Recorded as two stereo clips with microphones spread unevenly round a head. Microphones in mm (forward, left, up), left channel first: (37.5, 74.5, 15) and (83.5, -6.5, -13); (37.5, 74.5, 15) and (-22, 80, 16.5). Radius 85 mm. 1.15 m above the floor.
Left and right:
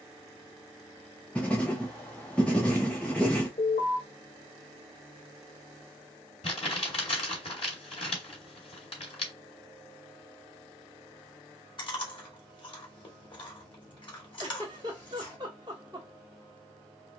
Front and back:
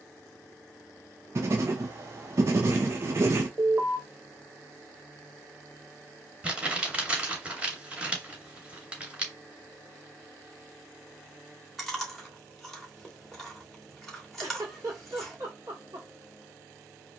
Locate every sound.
1.4 s writing: 150° right, 0.7 m
3.6 s an alarm: 135° left, 1.2 m
6.4 s crumpling: 105° left, 2.5 m
11.8 s chewing: 80° left, 2.5 m
14.4 s a giggle: 130° right, 1.1 m